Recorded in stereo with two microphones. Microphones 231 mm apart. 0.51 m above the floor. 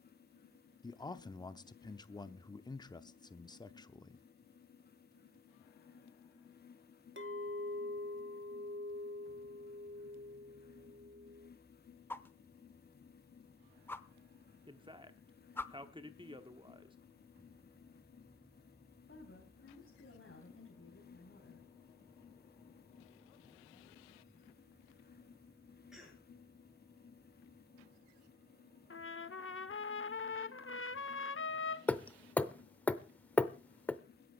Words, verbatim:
He often wants to pinch one who interests him sexually. In fact, how could it be otherwise? Barbara, are you still allowed an interview with your mother?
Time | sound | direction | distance
0.8 | a man speaking | 20° left (ahead or behind) | 0.7 m
7.2 | a clink | 60° right (ahead or behind) | 1.3 m
12.1 | a whoosh | 10° left (ahead or behind) | 0.7 m
14.7 | a man speaking | 20° right (ahead or behind) | 1.0 m
19.1 | a woman speaking | 60° left (ahead or behind) | 3.5 m
25.9 | a cough | centre (ahead or behind) | 8.5 m
28.9 | a trumpet | 60° left (ahead or behind) | 0.7 m
31.9 | hammering | 5° left (ahead or behind) | 0.6 m